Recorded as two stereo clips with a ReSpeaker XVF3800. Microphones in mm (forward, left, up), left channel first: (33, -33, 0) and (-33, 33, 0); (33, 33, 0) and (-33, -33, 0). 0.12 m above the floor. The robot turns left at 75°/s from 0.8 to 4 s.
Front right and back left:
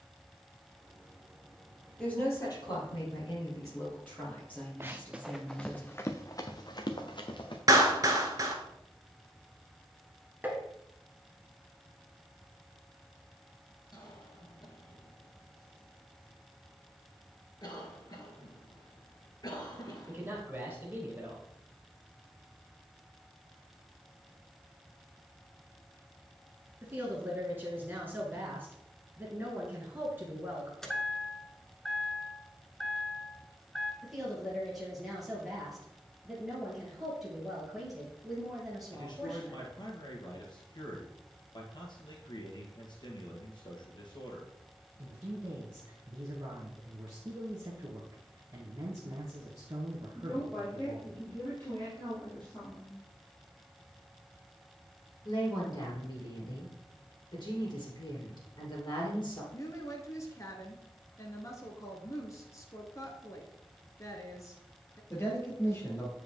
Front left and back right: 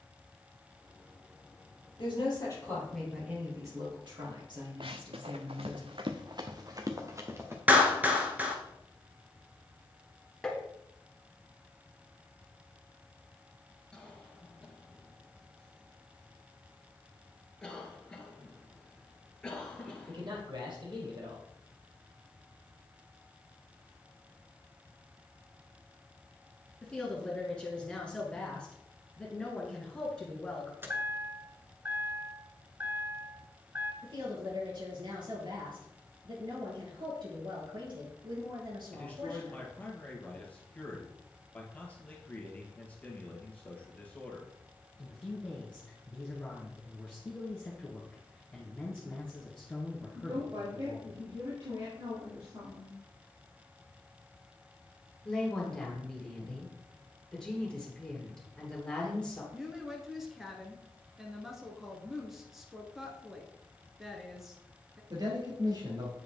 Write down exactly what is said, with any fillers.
There's no such clock made by any of these local tribes, I'm amazed at San Mendoza. We could not grasp the meaning of it all. The field of literature is now so vast that no one can hope to be well. The field of literature is now so vast that no one can hope to be well acquainted with more than a small portion. It destroys my primary right of security by constantly creating and stimulating social disorder. In a few days, these arrived and were speedily set to work, and immense masses of stone were hurled. Don't like it. If you give it to me, I know where there's something. Lay one down immediately. The genie disappeared, and Aladdin saw. Newman went to his cabin, and the mussel called Moose spoke thoughtfully. That is, the delicate mission of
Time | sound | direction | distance
2.0 | a woman speaking | 35° left | 3.5 m
4.8 | running footsteps | 160° right | 0.8 m
7.7 | a clap | 160° left | 1.1 m
10.4 | tapping | 115° left | 1.2 m
13.9 | a cough | 35° right | 2.5 m
20.1 | a man speaking | 160° right | 3 m
26.8 | a woman speaking | 110° left | 1.4 m
30.8 | a chime | 120° right | 1.0 m
34.0 | a woman speaking | 140° right | 3 m
38.9 | a man speaking | 25° right | 2 m
45.0 | a man speaking | 120° left | 1.4 m
50.1 | a woman speaking | 115° right | 3 m
55.2 | a woman speaking | 35° right | 3 m
59.5 | a woman speaking | 50° right | 1.3 m
65.1 | a man speaking | 100° right | 2 m